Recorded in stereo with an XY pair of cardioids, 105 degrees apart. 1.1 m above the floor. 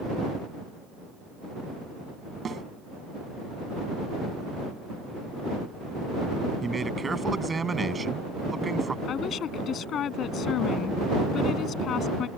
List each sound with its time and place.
2.5 s a snare drum: 40° right
6.6 s a man speaking: 25° right
9.1 s a woman speaking: 65° left